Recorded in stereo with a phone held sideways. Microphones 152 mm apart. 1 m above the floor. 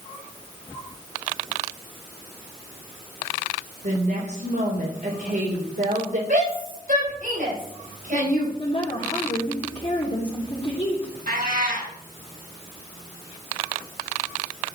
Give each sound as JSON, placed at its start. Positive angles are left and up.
{"t": 3.8, "sound": "a woman speaking", "side_deg": -75, "distance_m": 3.5}
{"t": 6.3, "sound": "a shout", "side_deg": -70, "distance_m": 7.0}
{"t": 8.6, "sound": "a woman speaking", "side_deg": 35, "distance_m": 3.0}
{"t": 11.3, "sound": "a cat meowing", "side_deg": -75, "distance_m": 3.5}